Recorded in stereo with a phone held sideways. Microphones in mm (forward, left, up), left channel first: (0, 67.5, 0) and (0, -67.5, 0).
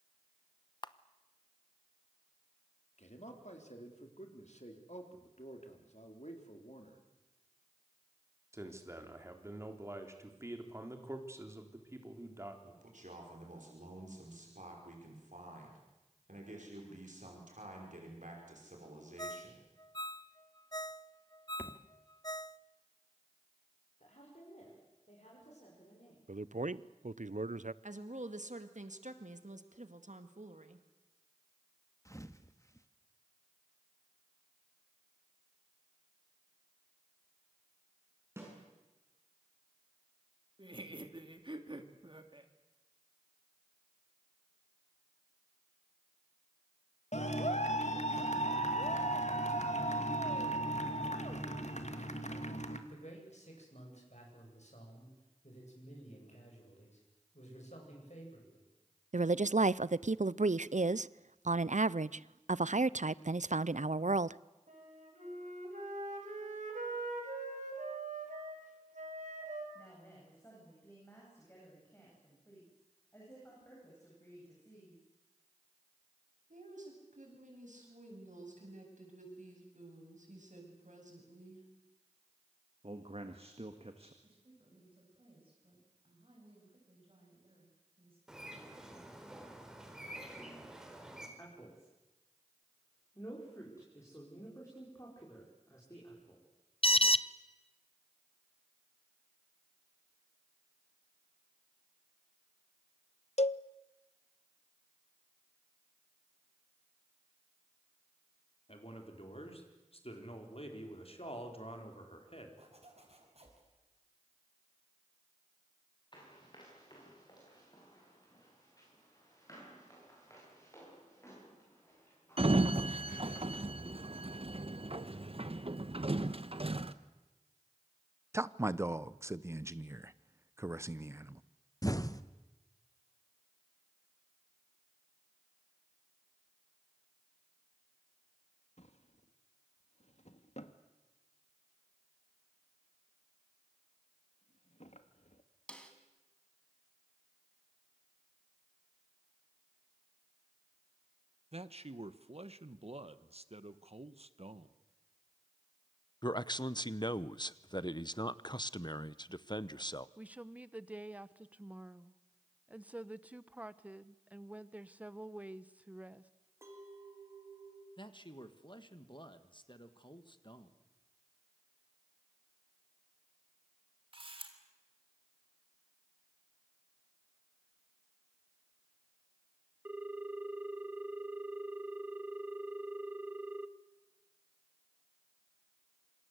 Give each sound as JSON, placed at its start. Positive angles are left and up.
{"t": 0.8, "sound": "a camera shutter", "side_deg": 35, "distance_m": 0.9}
{"t": 3.0, "sound": "a man speaking", "side_deg": 65, "distance_m": 4.0}
{"t": 8.5, "sound": "a man speaking", "side_deg": -20, "distance_m": 3.5}
{"t": 12.6, "sound": "a man speaking", "side_deg": -85, "distance_m": 5.5}
{"t": 19.2, "sound": "a ringtone", "side_deg": 30, "distance_m": 0.8}
{"t": 21.6, "sound": "a thud", "side_deg": 15, "distance_m": 1.5}
{"t": 24.0, "sound": "a woman speaking", "side_deg": 65, "distance_m": 6.5}
{"t": 26.3, "sound": "a man speaking", "side_deg": -80, "distance_m": 0.8}
{"t": 27.8, "sound": "a woman speaking", "side_deg": -75, "distance_m": 2.0}
{"t": 32.0, "sound": "a thud", "side_deg": 25, "distance_m": 1.2}
{"t": 38.4, "sound": "a snare drum", "side_deg": -20, "distance_m": 8.5}
{"t": 40.6, "sound": "laughter", "side_deg": -40, "distance_m": 2.5}
{"t": 47.1, "sound": "a clap", "side_deg": 65, "distance_m": 2.5}
{"t": 52.9, "sound": "a man speaking", "side_deg": 65, "distance_m": 9.5}
{"t": 59.1, "sound": "a woman speaking", "side_deg": -75, "distance_m": 0.6}
{"t": 64.7, "sound": "a flute", "side_deg": -80, "distance_m": 6.0}
{"t": 69.8, "sound": "a woman speaking", "side_deg": 20, "distance_m": 10.0}
{"t": 76.5, "sound": "a woman speaking", "side_deg": -80, "distance_m": 8.5}
{"t": 82.8, "sound": "a man speaking", "side_deg": -50, "distance_m": 1.9}
{"t": 84.2, "sound": "a woman speaking", "side_deg": -45, "distance_m": 9.5}
{"t": 88.3, "sound": "a bird", "side_deg": -5, "distance_m": 4.5}
{"t": 91.4, "sound": "a woman speaking", "side_deg": 25, "distance_m": 5.5}
{"t": 96.8, "sound": "an alarm", "side_deg": 50, "distance_m": 0.7}
{"t": 103.4, "sound": "a cowbell", "side_deg": 55, "distance_m": 0.6}
{"t": 108.7, "sound": "a man speaking", "side_deg": 50, "distance_m": 4.5}
{"t": 112.6, "sound": "a zipper", "side_deg": -55, "distance_m": 5.5}
{"t": 116.1, "sound": "running footsteps", "side_deg": 35, "distance_m": 10.0}
{"t": 122.4, "sound": "a sliding door", "side_deg": -50, "distance_m": 1.1}
{"t": 128.3, "sound": "a man speaking", "side_deg": -20, "distance_m": 0.9}
{"t": 131.8, "sound": "an explosion", "side_deg": 25, "distance_m": 0.9}
{"t": 138.8, "sound": "a drawer", "side_deg": 60, "distance_m": 1.5}
{"t": 145.7, "sound": "a snare drum", "side_deg": 5, "distance_m": 3.0}
{"t": 151.5, "sound": "a man speaking", "side_deg": -55, "distance_m": 1.1}
{"t": 156.2, "sound": "a man speaking", "side_deg": 35, "distance_m": 0.8}
{"t": 160.2, "sound": "a woman speaking", "side_deg": -10, "distance_m": 1.0}
{"t": 166.6, "sound": "a clink", "side_deg": -20, "distance_m": 4.0}
{"t": 168.0, "sound": "a man speaking", "side_deg": 40, "distance_m": 1.7}
{"t": 174.1, "sound": "a camera shutter", "side_deg": -45, "distance_m": 3.5}
{"t": 179.8, "sound": "a ringtone", "side_deg": -15, "distance_m": 1.1}